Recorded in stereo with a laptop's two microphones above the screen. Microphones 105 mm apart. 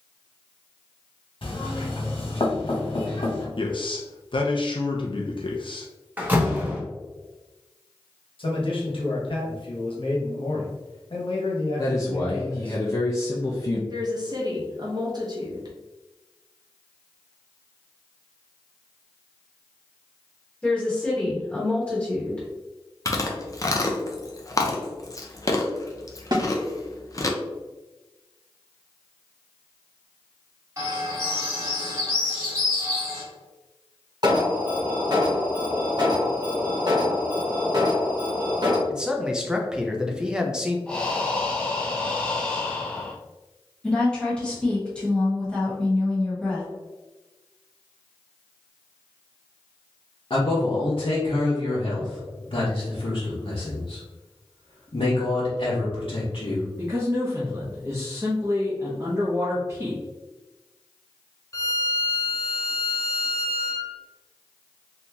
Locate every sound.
1.4 s knocking: 65° left (ahead or behind), 1.3 m
3.6 s a man speaking: 60° left (ahead or behind), 0.5 m
6.2 s a door slam: 20° right (ahead or behind), 0.8 m
8.4 s a man speaking: 65° left (ahead or behind), 1.3 m
11.8 s a man speaking: 35° left (ahead or behind), 0.6 m
13.9 s a woman speaking: 45° right (ahead or behind), 0.9 m
20.6 s a woman speaking: 15° left (ahead or behind), 1.0 m
23.1 s chewing: 35° left (ahead or behind), 0.6 m
26.3 s a snare drum: 45° right (ahead or behind), 1.8 m
30.8 s a bird: 35° right (ahead or behind), 2.0 m
34.2 s an alarm: 45° right (ahead or behind), 1.4 m
38.9 s a man speaking: 5° right (ahead or behind), 0.8 m
40.9 s breathing: 10° left (ahead or behind), 0.6 m
43.8 s a woman speaking: 10° left (ahead or behind), 1.2 m
50.3 s a man speaking: 65° left (ahead or behind), 1.0 m
56.8 s a man speaking: 30° right (ahead or behind), 0.8 m
61.5 s a violin: 35° left (ahead or behind), 0.9 m